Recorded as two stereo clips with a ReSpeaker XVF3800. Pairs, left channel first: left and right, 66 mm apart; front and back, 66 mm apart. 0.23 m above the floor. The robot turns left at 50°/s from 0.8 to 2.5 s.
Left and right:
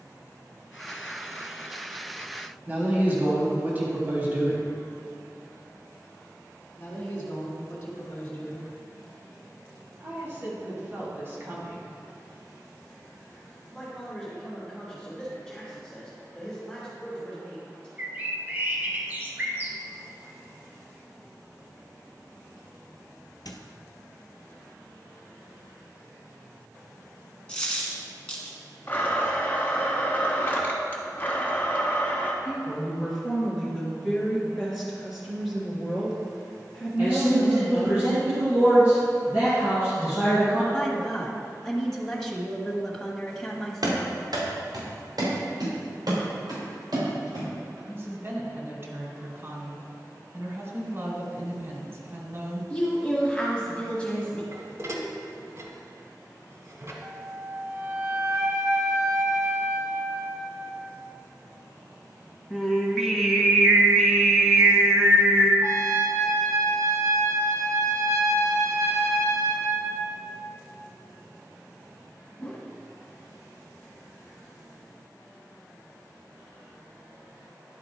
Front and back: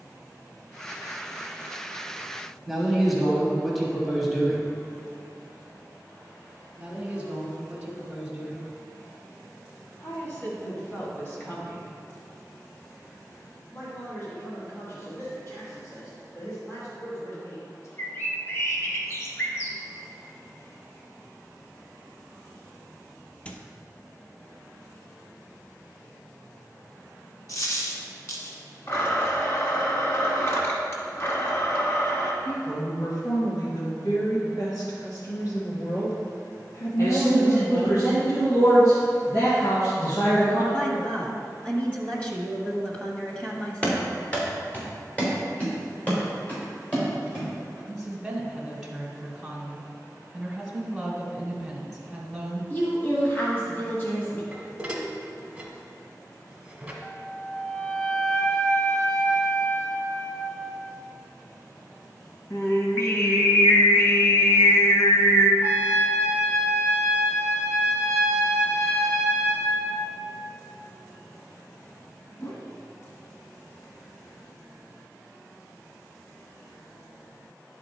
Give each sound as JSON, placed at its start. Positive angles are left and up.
{"t": 2.7, "sound": "a man speaking", "azimuth_deg": -95, "distance_m": 1.3}
{"t": 6.8, "sound": "a man speaking", "azimuth_deg": 125, "distance_m": 1.4}
{"t": 10.0, "sound": "a woman speaking", "azimuth_deg": -45, "distance_m": 2.0}
{"t": 13.7, "sound": "a man speaking", "azimuth_deg": 15, "distance_m": 2.5}
{"t": 18.0, "sound": "a bird", "azimuth_deg": -35, "distance_m": 1.1}
{"t": 23.4, "sound": "a squeak", "azimuth_deg": 65, "distance_m": 0.7}
{"t": 27.5, "sound": "a dropped coin", "azimuth_deg": 15, "distance_m": 1.3}
{"t": 28.9, "sound": "a blender", "azimuth_deg": 35, "distance_m": 1.2}
{"t": 32.4, "sound": "a woman speaking", "azimuth_deg": 0, "distance_m": 2.5}
{"t": 37.0, "sound": "a man speaking", "azimuth_deg": -30, "distance_m": 2.0}
{"t": 40.7, "sound": "a woman speaking", "azimuth_deg": 25, "distance_m": 1.2}
{"t": 43.8, "sound": "running footsteps", "azimuth_deg": -75, "distance_m": 1.9}
{"t": 47.9, "sound": "a woman speaking", "azimuth_deg": -100, "distance_m": 1.5}
{"t": 52.7, "sound": "a woman speaking", "azimuth_deg": 30, "distance_m": 1.2}
{"t": 54.5, "sound": "dishes clattering", "azimuth_deg": -110, "distance_m": 1.1}
{"t": 57.0, "sound": "a flute", "azimuth_deg": -70, "distance_m": 0.7}
{"t": 62.5, "sound": "singing", "azimuth_deg": 0, "distance_m": 0.9}
{"t": 65.6, "sound": "a trumpet", "azimuth_deg": -50, "distance_m": 1.5}
{"t": 72.4, "sound": "a whoosh", "azimuth_deg": 25, "distance_m": 1.1}